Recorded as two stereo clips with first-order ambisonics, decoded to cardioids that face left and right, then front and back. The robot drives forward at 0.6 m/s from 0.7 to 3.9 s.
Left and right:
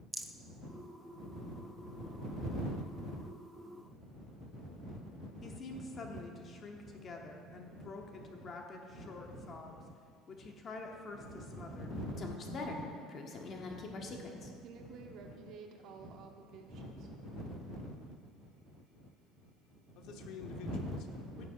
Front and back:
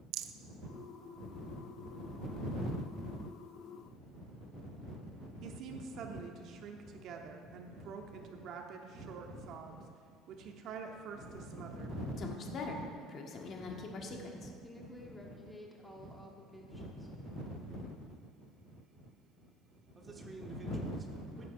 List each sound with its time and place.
0.1 s a rattle: straight behind, 0.6 m
5.4 s a woman speaking: 150° left, 0.8 m
12.2 s a woman speaking: 40° left, 1.4 m
14.6 s a woman speaking: 85° right, 1.3 m
19.9 s a man speaking: 105° left, 1.2 m